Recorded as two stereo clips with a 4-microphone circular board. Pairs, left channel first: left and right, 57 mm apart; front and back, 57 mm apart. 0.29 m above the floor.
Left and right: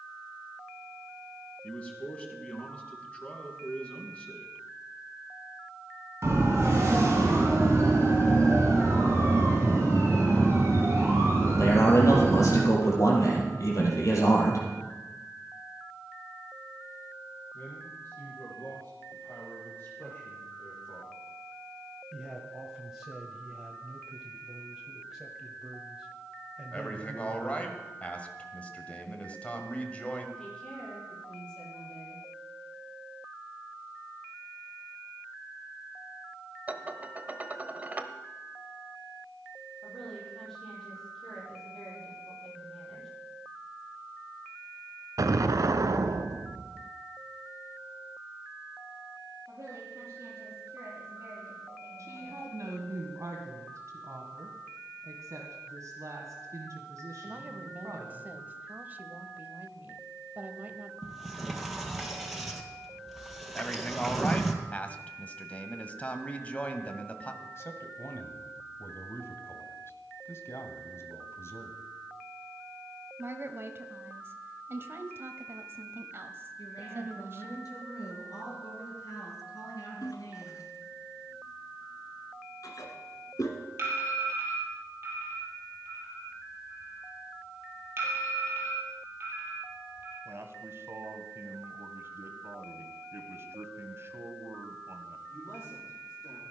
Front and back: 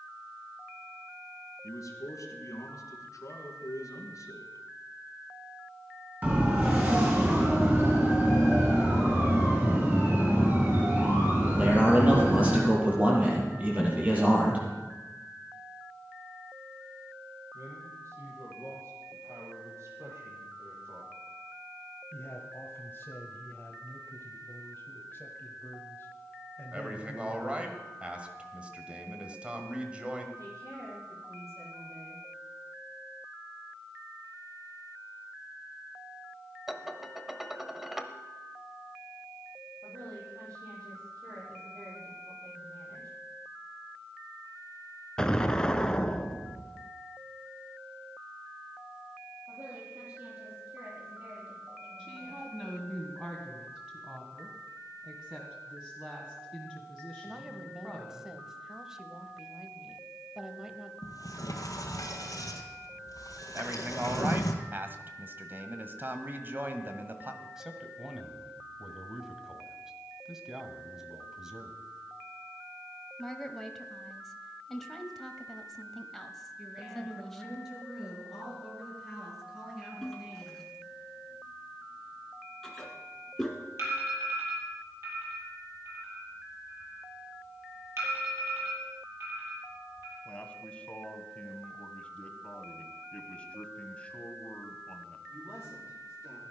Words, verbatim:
He was forced to be honest at the trial for his own sake. There are enough of us to cope with one man, even if he is armed. Men seem to have lost the power of expression of their thought. He had often said he had no pity for those who accepted burdens and Everything all right? Asked Mister Damon as Tom rejoined. Take care, the Queen said one day. A really conscientious curate is a very difficult thing to manage. A really conscientious curate is a very difficult thing to manage. She had no new argument to offer, except this last interposition. And I have remembered since how she walked behind me, that I might not... Everything all right? Asked Mister Damon as Tom rejoined them in the pub. Except at one end, where the roof had collapsed, this gallery was well preserved. Margaret wiped her eyes and tried to talk about something else. You ran from room to room all over the palace, calling out his name. Last we saw of him or his dead body, it was drifting shoreward on that. You mustn't stand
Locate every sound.
1.6 s a man speaking: 20° left, 2.5 m
6.2 s a siren: 125° right, 4 m
11.6 s a man speaking: 115° left, 6 m
17.5 s a man speaking: 140° left, 7.5 m
22.1 s a man speaking: 10° right, 1.4 m
26.7 s a man speaking: 130° left, 1.8 m
30.4 s a woman speaking: 160° left, 7.5 m
36.7 s dishes clattering: 100° right, 0.8 m
39.8 s a woman speaking: 175° left, 8 m
45.2 s an explosion: 75° right, 0.6 m
49.5 s a woman speaking: 135° right, 7 m
52.0 s a woman speaking: 110° right, 2 m
57.2 s a woman speaking: 110° right, 1.1 m
61.0 s a sliding door: 5° right, 1.7 m
63.5 s a man speaking: 145° left, 1.3 m
67.4 s a man speaking: 105° left, 1.5 m
73.2 s a woman speaking: 85° right, 1.1 m
76.6 s a woman speaking: 100° left, 5.5 m
80.0 s a toilet flushing: 85° left, 1.8 m
83.8 s an alarm: 140° right, 6 m
90.2 s a man speaking: 65° right, 1.4 m
95.3 s a man speaking: 130° left, 8 m